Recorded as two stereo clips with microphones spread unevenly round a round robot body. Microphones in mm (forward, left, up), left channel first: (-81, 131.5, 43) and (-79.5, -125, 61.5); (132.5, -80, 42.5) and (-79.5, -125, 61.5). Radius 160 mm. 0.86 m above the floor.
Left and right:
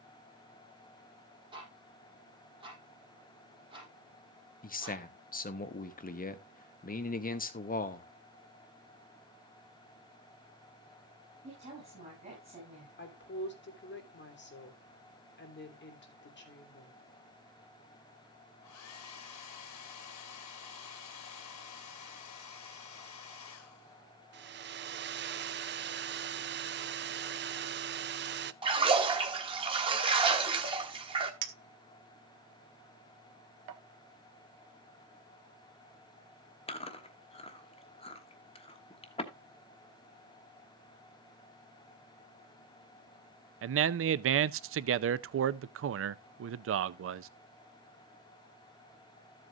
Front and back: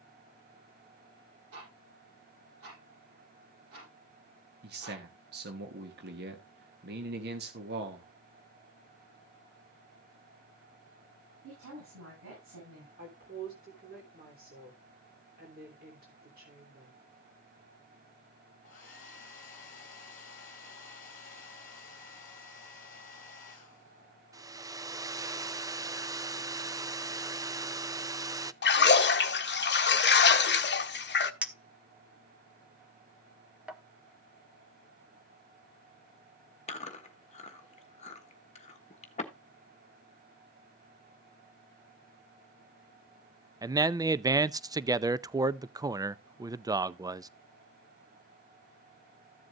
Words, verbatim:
He sat somewhat weakly yet, leaning against the wall. You tell us, Margaret, said Mary. I paused to collect myself, and then entered the chamber. And then they advanced together toward the corner where the dog was.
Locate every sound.
1.5 s ticking: 160° right, 6.5 m
4.6 s a man speaking: 145° left, 1.0 m
11.4 s a woman speaking: 155° right, 9 m
13.0 s a woman speaking: 135° left, 3 m
18.6 s a hair dryer: 75° left, 1.7 m
24.3 s a hair dryer: 95° right, 0.6 m
28.6 s a splash: 15° right, 1.0 m
31.4 s a clink: 85° right, 1.3 m
36.7 s chewing: 40° left, 1.1 m
43.6 s a man speaking: 95° right, 0.6 m